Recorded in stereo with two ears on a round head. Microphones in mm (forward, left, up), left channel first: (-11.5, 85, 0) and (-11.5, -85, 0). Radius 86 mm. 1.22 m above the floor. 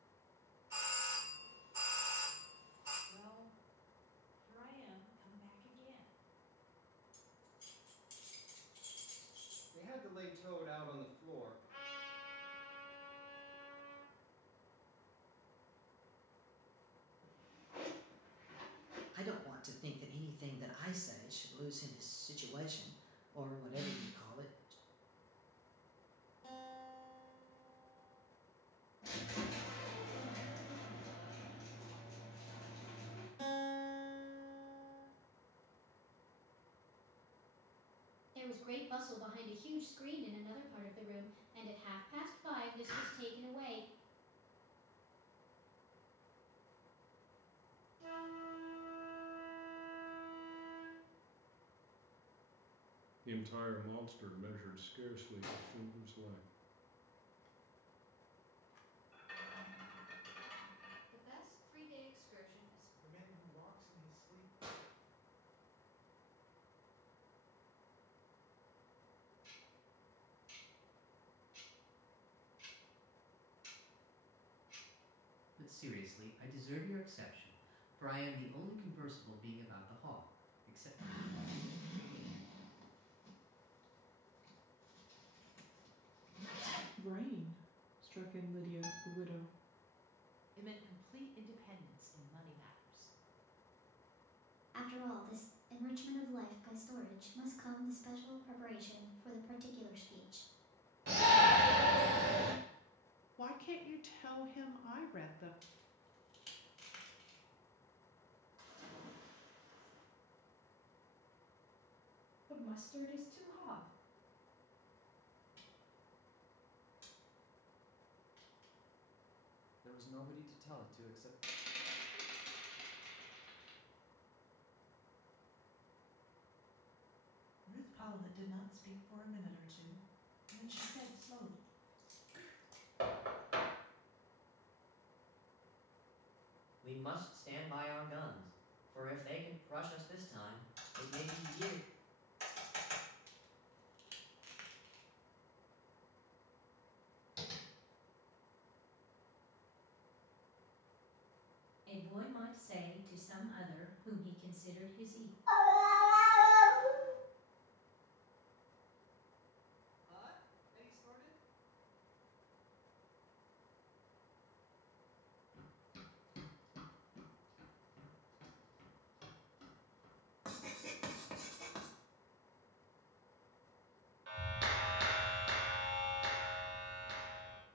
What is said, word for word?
Well, here I am, come back again. They had to lay Toad out on the floor. I don't want to think that anything that I say should lose him his situation, or whatever you call it. There was great bustle behind a huge screen in another part of the room, and at half past five this was taken away. The entire monster measured scarcely a finger's length. The best three-day excursion is the man who walks in his sleep. But seriously, I deserve your exception, for I am the only conversable being about the hall, except for... Rain, struck in Lydia, the widow. It meant complete independence in money matters. After all, this enrichment of life by storage must come the special preparation for the particular speech. Why can't you tell him I read them? The mustard is too hot. There was nobody to tell it to except... Ruth Pollitt did not speak for a minute or two. Then she said slowly, "We must stand by our guns, for if they can crush us this time, it may be years." A boy might say to some other whom he considered his equal. Huh? Eddie snorted?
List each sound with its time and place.
0.7 s a doorbell: 15° right (ahead or behind), 1.7 m
3.1 s a woman speaking: 15° right (ahead or behind), 1.2 m
7.1 s keys jangling: 25° left (ahead or behind), 1.2 m
9.7 s a man speaking: 15° right (ahead or behind), 1.1 m
11.6 s a trumpet: 45° left (ahead or behind), 0.9 m
17.2 s a drawer: 5° right (ahead or behind), 1.5 m
19.1 s a man speaking: 20° right (ahead or behind), 0.6 m
23.7 s a snare drum: 20° left (ahead or behind), 1.4 m
26.4 s a guitar: 25° left (ahead or behind), 1.0 m
29.0 s a squeak: 20° left (ahead or behind), 0.7 m
33.4 s a guitar: 35° right (ahead or behind), 1.4 m
38.4 s a woman speaking: 30° right (ahead or behind), 1.4 m
42.8 s a hiss: 45° left (ahead or behind), 1.1 m
48.0 s a flute: 40° right (ahead or behind), 0.7 m
53.2 s a man speaking: 50° right (ahead or behind), 0.5 m
55.4 s a gunshot: 55° left (ahead or behind), 0.6 m
59.1 s a rattle: 5° right (ahead or behind), 1.2 m
61.1 s a woman speaking: 75° right (ahead or behind), 1.0 m
63.0 s a man speaking: 35° right (ahead or behind), 1.8 m
64.6 s an explosion: 25° right (ahead or behind), 1.1 m
69.4 s ticking: 20° right (ahead or behind), 1.5 m
75.6 s a man speaking: 65° right (ahead or behind), 1.0 m
81.0 s a zipper: 15° left (ahead or behind), 1.1 m
87.0 s a woman speaking: 5° right (ahead or behind), 0.5 m
88.8 s a guitar: 5° left (ahead or behind), 0.5 m
90.6 s a woman speaking: 10° right (ahead or behind), 0.5 m
94.7 s a woman speaking: centre (ahead or behind), 1.1 m
101.1 s a shout: 50° right (ahead or behind), 1.1 m
103.4 s a woman speaking: 45° left (ahead or behind), 0.5 m
105.6 s a crack: centre (ahead or behind), 1.3 m
108.6 s a splash: 20° right (ahead or behind), 1.3 m
112.5 s a woman speaking: 10° left (ahead or behind), 1.7 m
115.6 s a camera shutter: 10° right (ahead or behind), 1.0 m
119.8 s a man speaking: 20° left (ahead or behind), 0.5 m
121.4 s a rattle: 5° right (ahead or behind), 0.7 m
127.7 s a woman speaking: centre (ahead or behind), 2.0 m
130.5 s a crack: 25° right (ahead or behind), 1.6 m
133.0 s knocking: 50° right (ahead or behind), 1.2 m
136.8 s a man speaking: centre (ahead or behind), 1.8 m
140.8 s typing on a keyboard: 35° right (ahead or behind), 1.3 m
143.3 s a crack: 15° right (ahead or behind), 0.5 m
147.4 s tapping: 5° left (ahead or behind), 2.0 m
151.9 s a woman speaking: 25° right (ahead or behind), 1.5 m
155.5 s a scream: 20° right (ahead or behind), 1.9 m
160.1 s a woman speaking: 20° right (ahead or behind), 1.1 m
165.5 s running footsteps: 30° left (ahead or behind), 1.5 m; by 170.2 s 5° right (ahead or behind), 2 m
170.4 s writing: centre (ahead or behind), 0.9 m
174.3 s a clap: 60° right (ahead or behind), 0.7 m